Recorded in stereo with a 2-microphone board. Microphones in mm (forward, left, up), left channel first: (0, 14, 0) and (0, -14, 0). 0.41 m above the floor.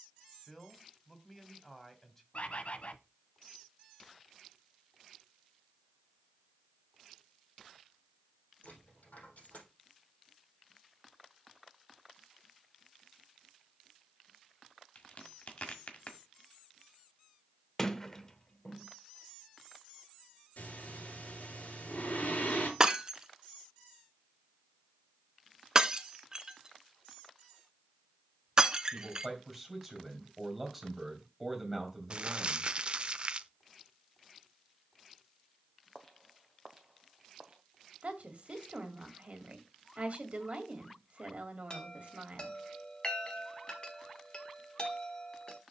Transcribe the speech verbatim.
Bill, look me in the eye and he will fight for Switzerland or Luxembourg or the mouth of the Rhine. Such a sister-in-law for Henry. I should delight him, said Eleanor with a smile.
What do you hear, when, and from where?
0.5 s a man speaking: 20° left (ahead or behind), 2 m
2.3 s a bird: 60° left (ahead or behind), 0.7 m
8.6 s a dropped coin: 85° left, 4 m
14.9 s a crack: 60° left (ahead or behind), 1.6 m
17.8 s a sliding door: 25° left (ahead or behind), 0.7 m
20.6 s breathing: 80° left, 4 m
22.8 s breaking glass: 25° right (ahead or behind), 0.8 m
28.9 s a man speaking: 5° left (ahead or behind), 2.5 m
32.1 s crumpling: 35° right (ahead or behind), 0.5 m
36.0 s footsteps: 25° left (ahead or behind), 1.1 m; by 37.6 s 50° right (ahead or behind), 1.6 m
38.0 s a woman speaking: 50° right (ahead or behind), 2 m
41.7 s a chime: 40° left (ahead or behind), 1.3 m